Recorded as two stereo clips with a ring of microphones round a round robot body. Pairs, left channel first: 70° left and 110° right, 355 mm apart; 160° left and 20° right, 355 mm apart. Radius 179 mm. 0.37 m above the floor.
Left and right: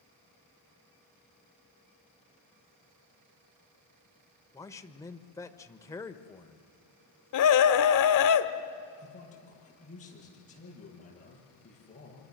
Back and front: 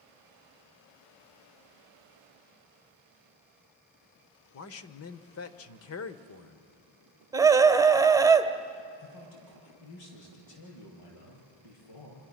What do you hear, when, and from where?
4.5 s a man speaking: 145° left, 1.1 m
7.3 s a scream: 55° left, 1.3 m
9.0 s a man speaking: 135° left, 7.5 m